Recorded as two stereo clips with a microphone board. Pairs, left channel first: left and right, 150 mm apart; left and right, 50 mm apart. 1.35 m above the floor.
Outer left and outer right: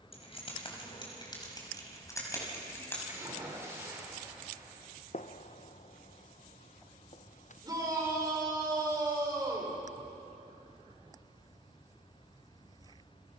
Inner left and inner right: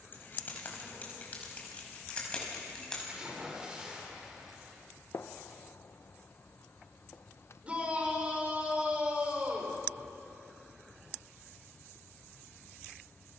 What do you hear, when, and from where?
0.1 s keys jangling: 40° left (ahead or behind), 5 m; by 3.0 s 15° left (ahead or behind), 5.5 m
3.1 s a splash: 15° right (ahead or behind), 4.5 m
5.1 s a gunshot: 50° left (ahead or behind), 0.6 m
7.6 s a shout: 25° right (ahead or behind), 6 m